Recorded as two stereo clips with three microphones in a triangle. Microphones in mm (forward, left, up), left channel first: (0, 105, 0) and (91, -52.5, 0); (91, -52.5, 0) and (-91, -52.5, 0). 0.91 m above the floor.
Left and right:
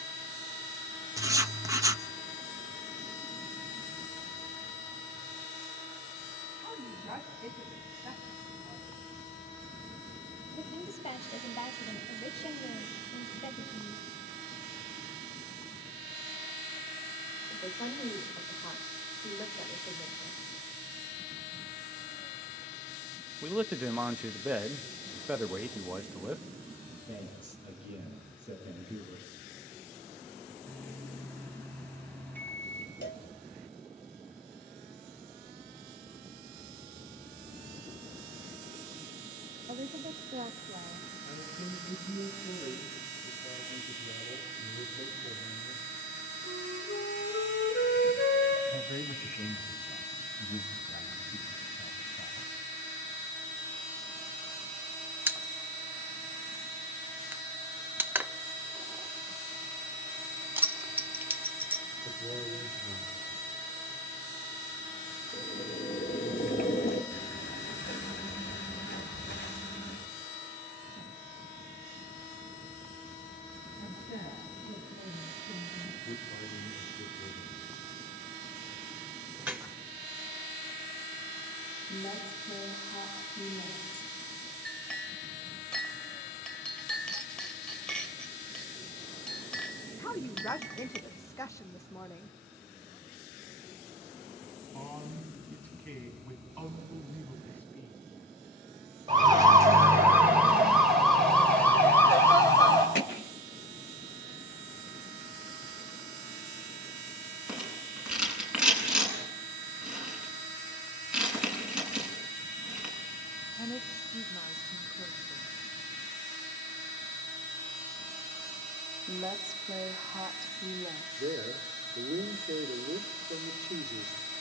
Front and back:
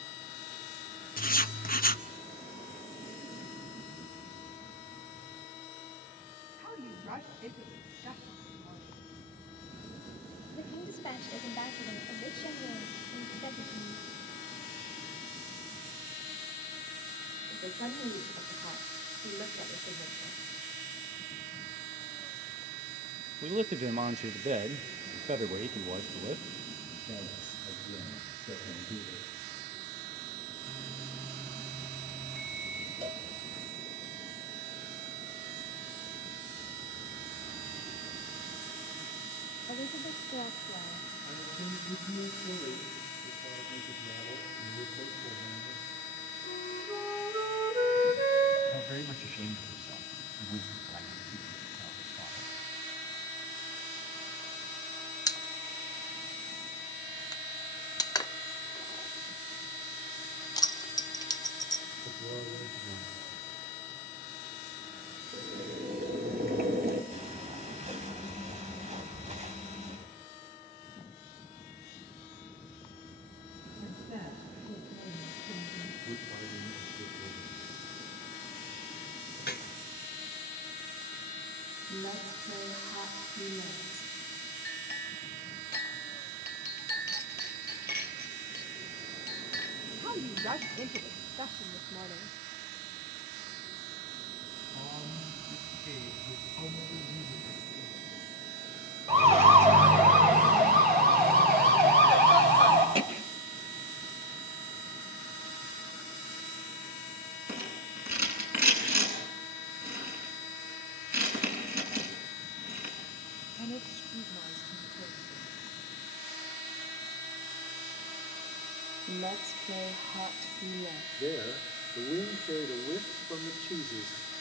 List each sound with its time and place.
1.2 s writing: 10° left, 1.0 m
6.6 s a woman speaking: 140° right, 6 m
10.5 s a woman speaking: 65° left, 5 m
17.5 s a woman speaking: 165° right, 4 m
23.4 s a man speaking: 140° right, 0.7 m
27.1 s a man speaking: straight behind, 9.5 m
30.7 s a microwave: 160° right, 5 m
33.0 s a cowbell: 120° left, 2.5 m
39.7 s a woman speaking: 25° right, 1.4 m
41.2 s a man speaking: 145° left, 6 m
46.4 s a flute: 115° left, 6.5 m
48.7 s a man speaking: 95° left, 5 m
55.3 s a pop: straight ahead, 0.8 m
62.0 s a man speaking: 170° right, 3 m
65.3 s boiling: 150° left, 2.5 m
67.1 s breathing: 130° left, 3.5 m
73.8 s a woman speaking: 135° left, 5.5 m
76.0 s a man speaking: 135° left, 3 m
79.4 s dripping: 25° left, 4.5 m
81.9 s a woman speaking: straight behind, 7 m
84.7 s a clink: 155° right, 3 m
90.0 s a woman speaking: 170° left, 0.9 m
94.7 s a man speaking: 160° right, 6 m
99.1 s a siren: 125° right, 5.5 m; by 102.8 s 170° right, 6.5 m
103.0 s hammering: 120° left, 3 m
107.5 s a rattle: 145° right, 9 m
113.6 s a woman speaking: 45° left, 1.3 m
119.1 s a woman speaking: 125° right, 1.2 m
121.2 s a man speaking: 85° right, 1.7 m